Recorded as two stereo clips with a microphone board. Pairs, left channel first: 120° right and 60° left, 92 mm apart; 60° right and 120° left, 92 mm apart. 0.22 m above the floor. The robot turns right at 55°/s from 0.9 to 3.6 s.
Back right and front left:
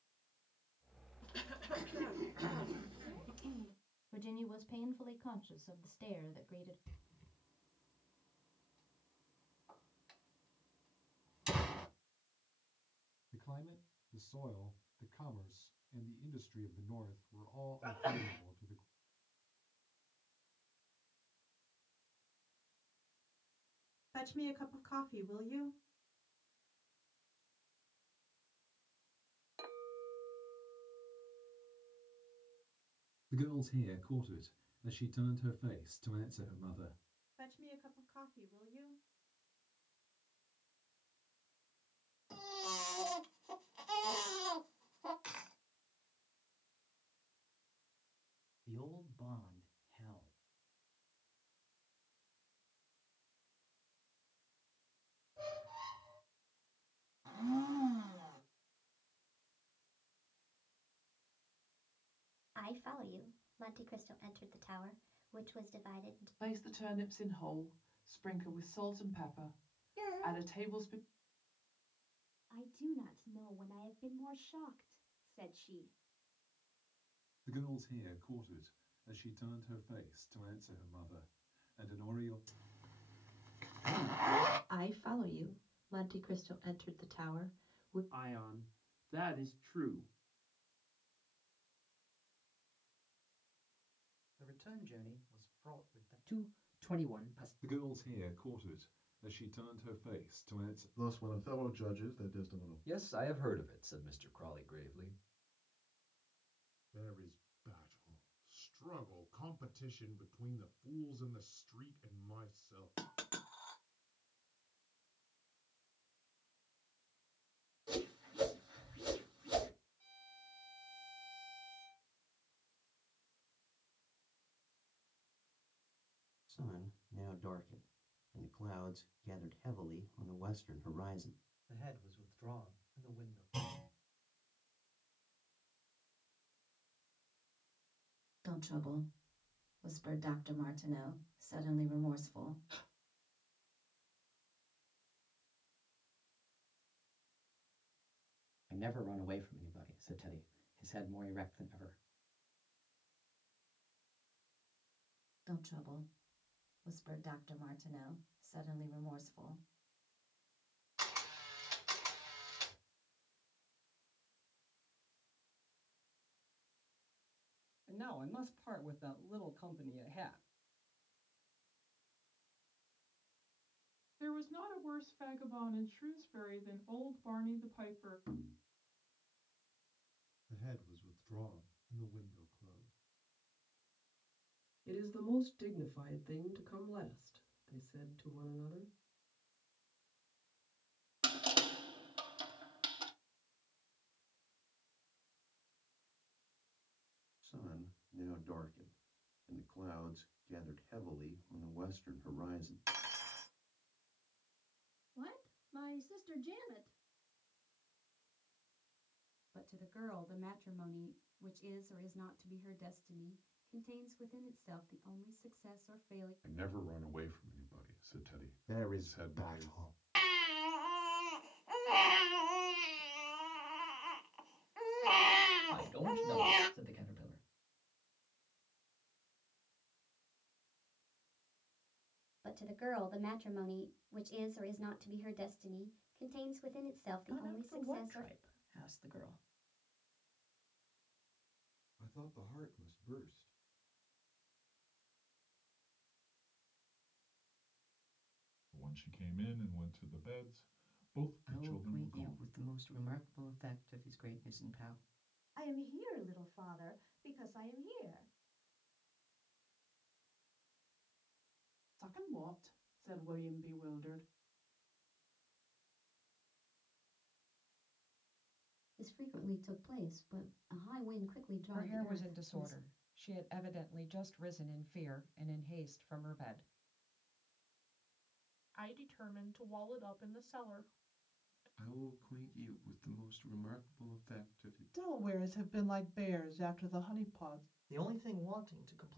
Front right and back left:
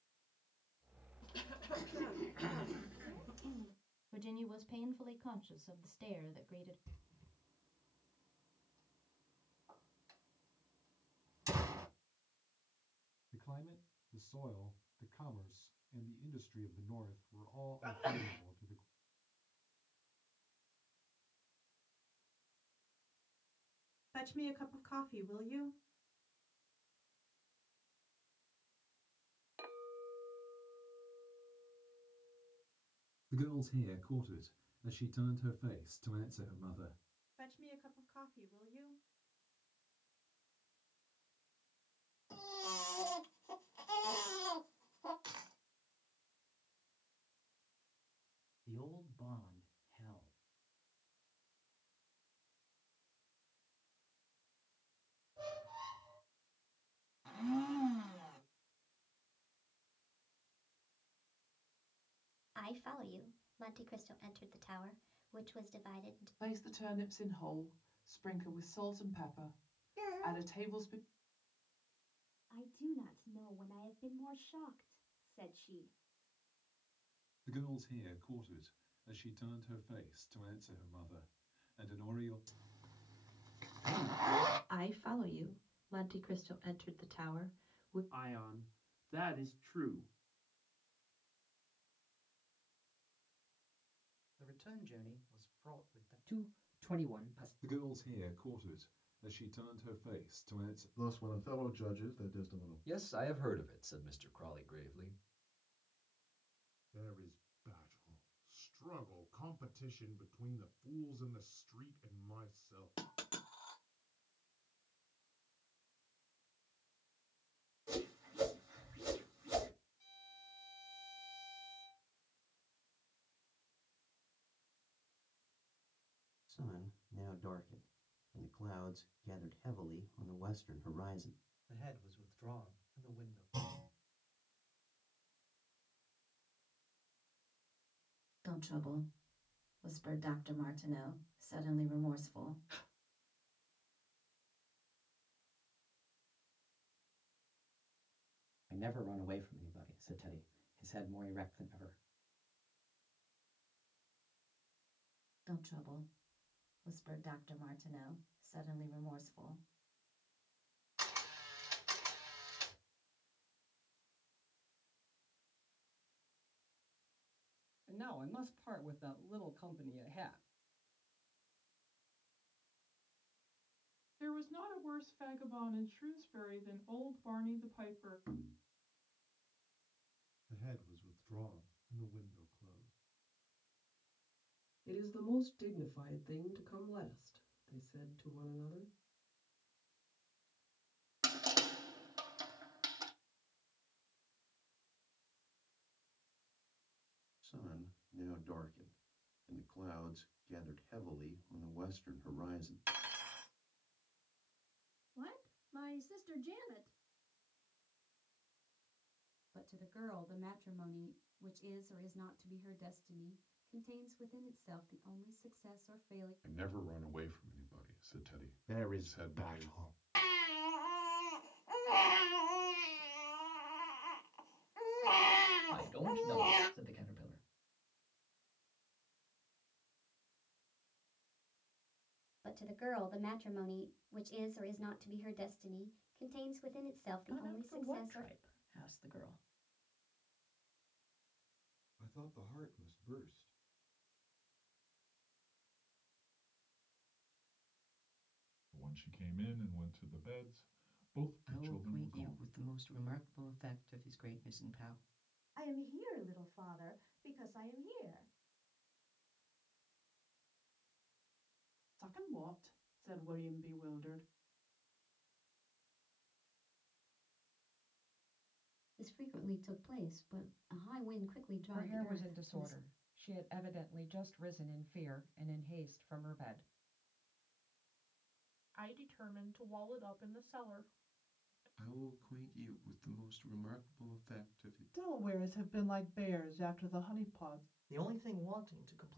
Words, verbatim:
Virginia was painfully conscious of the stare that greeted the climate, the soil, the commerce, and the industry of the North were all unfavorable to the Fetch me a cup of coffee, will you? The girl's hair caught it as she turned her face to answer her mother. Fetch me a cup of coffee, will you? The old bond held. I follow you. Monte Cristo entered the tower, which was divided into... Place the turnips in whole, sprinkle with salt and pepper, add a tablespoon... I do not know when I have been more shocked, said she. The girl's hair caught it as she turned her face to answer her mother, and Honorio... I follow you. Monte Cristo entered the tower. With... Ion, that is true. The return journey was fraught with the two twenty-one past... The girl's hair caught it as she turned her face to answer... Thus, when a fellow judges their testimony... Yes, I have heard of it, said Mister Crawley gravely. There is battle, struggle, competition between the fools in the street and myself. The sun now darkened, and the clouds gathered heavily on the western horizon. The head was withdrawn from the window. No trouble, whispered Doctor Martineau, suddenly remorseful. I never run away from anybody, said Teddy, his head more erect than ever. No trouble, whispered Doctor Martineau, suddenly remorseful. And now I must part with that little company I had. There was not a worse vagabond in Shrewsbury than old Barney the Piper. The head was withdrawn and the window closed. It is the most dignified thing to come last, they said to one another. The sun now darkened, and the clouds gathered heavily on the western horizon. What? My sister Janet? But to the girl, the matrimony, which is or is not to be her destiny, contains within itself the only success or failure. I never run away from anybody, said Teddy. There is a battle. I don't know, said the caterpillar. But to the girl, the matrimony, which is or is not to be her destiny, contains within itself the but only success what tribe? Or... asked the girl. I thought the heart must burst. When she came in and went to the beds, both the children were gone. I will acquaint you with the most remarkable effect of his greatness and power. I am here, little father, because I am here. Second what? Said William, bewildered. This frequently took place, but a high wind quickly dried. Her hair was in disorder. She had evidently just risen in fear and in haste from her bed. I determined to wall it up in the cellar. I will acquaint you with the most remarkable effect of it. Delawares have been like bears after the honey pots. The only thing wanting to complete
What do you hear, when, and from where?
1.2 s throat clearing: 50° right, 1.1 m; by 3.7 s 85° left, 1.1 m
4.1 s a woman speaking: 165° right, 1.0 m
6.9 s a door slam: 140° left, 1.0 m
13.3 s a man speaking: 85° right, 1.8 m
17.8 s a sneeze: 60° left, 0.9 m
24.1 s a woman speaking: 100° right, 1.8 m
29.6 s a clink: 65° left, 0.6 m
33.3 s a man speaking: 60° left, 2.5 m
37.4 s a woman speaking: 30° left, 1.2 m
42.3 s a baby crying: 20° right, 1.4 m
45.2 s a dropped coin: 140° left, 0.5 m
48.7 s a man speaking: 20° right, 1.8 m
55.4 s a squeak: 90° left, 1.5 m
57.2 s a blender: 35° left, 1.0 m
62.5 s a woman speaking: 30° left, 1.0 m
66.4 s a woman speaking: 60° right, 1.4 m
70.0 s a child speaking: 70° left, 1.7 m
72.5 s a woman speaking: 5° right, 1.4 m
77.5 s a man speaking: 35° left, 1.2 m
82.5 s a zipper: 110° left, 0.7 m
84.7 s a woman speaking: 55° left, 1.9 m
88.1 s a man speaking: 50° left, 2 m
94.4 s a man speaking: 50° left, 1.3 m
96.3 s a man speaking: 125° left, 1.3 m
97.6 s a man speaking: 120° left, 1.6 m
101.0 s a man speaking: 25° right, 1.6 m
102.9 s a man speaking: 25° left, 1.1 m
106.9 s a man speaking: 65° left, 2.5 m
113.0 s a dropped coin: 50° right, 1.0 m
117.9 s a whoosh: 75° left, 2.0 m
120.0 s a violin: 70° right, 1.4 m
126.5 s a man speaking: 30° right, 1.9 m
131.7 s a man speaking: 40° left, 1.2 m
133.5 s a clunk: 150° left, 0.5 m
138.4 s a woman speaking: 80° left, 1.8 m
142.7 s breathing: 50° left, 1.4 m
148.7 s a man speaking: 125° left, 1.2 m
155.5 s a woman speaking: 75° left, 1.4 m
161.0 s a camera shutter: 85° left, 2.0 m
167.9 s a man speaking: 80° left, 1.0 m
174.2 s a woman speaking: 60° left, 1.8 m
178.3 s knocking: 65° left, 2 m
180.5 s a man speaking: 65° left, 2.5 m
184.9 s a woman speaking: 40° right, 1.6 m
191.2 s crushing: 80° left, 0.8 m
197.4 s a man speaking: 15° left, 1.5 m
202.9 s cutlery clinking: 75° left, 0.6 m
205.2 s a woman speaking: 70° left, 2 m
209.5 s a woman speaking: 95° left, 1.3 m
216.4 s a man speaking: 55° left, 1.0 m
218.7 s a man speaking: 115° right, 1.1 m
220.2 s a baby crying: 25° right, 0.8 m
225.7 s a man speaking: 5° left, 2.0 m
232.4 s a woman speaking: 5° left, 1.0 m
237.3 s a woman speaking: straight ahead, 1.1 m
242.0 s a man speaking: 75° right, 1.4 m
248.7 s a man speaking: 170° left, 1.3 m
251.5 s a man speaking: 60° left, 1.0 m
255.6 s a woman speaking: 85° left, 1.3 m
262.0 s a woman speaking: 70° left, 1.9 m
269.0 s a woman speaking: 40° left, 1.9 m
271.7 s a woman speaking: 150° left, 1.0 m
278.7 s a woman speaking: 155° left, 1.0 m
281.8 s a man speaking: 150° right, 1.3 m
284.9 s a woman speaking: 40° right, 1.0 m
287.9 s a man speaking: 90° left, 1.4 m